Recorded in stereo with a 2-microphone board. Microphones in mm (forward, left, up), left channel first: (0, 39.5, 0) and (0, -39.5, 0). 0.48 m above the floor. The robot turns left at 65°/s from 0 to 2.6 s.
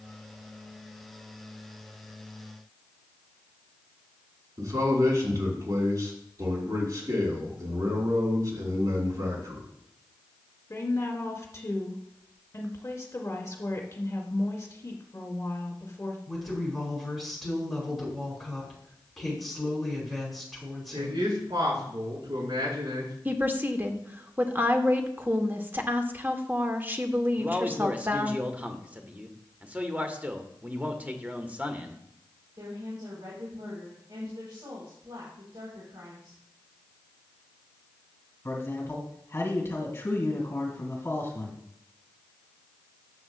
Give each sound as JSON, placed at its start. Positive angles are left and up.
{"t": 4.6, "sound": "a man speaking", "side_deg": -45, "distance_m": 4.0}
{"t": 10.7, "sound": "a woman speaking", "side_deg": 35, "distance_m": 2.0}
{"t": 16.3, "sound": "a woman speaking", "side_deg": 0, "distance_m": 5.0}
{"t": 20.9, "sound": "a man speaking", "side_deg": -70, "distance_m": 4.5}
{"t": 23.2, "sound": "a woman speaking", "side_deg": -25, "distance_m": 1.0}
{"t": 27.4, "sound": "a man speaking", "side_deg": -20, "distance_m": 1.2}
{"t": 32.6, "sound": "a woman speaking", "side_deg": -65, "distance_m": 3.0}
{"t": 38.5, "sound": "a man speaking", "side_deg": 30, "distance_m": 3.0}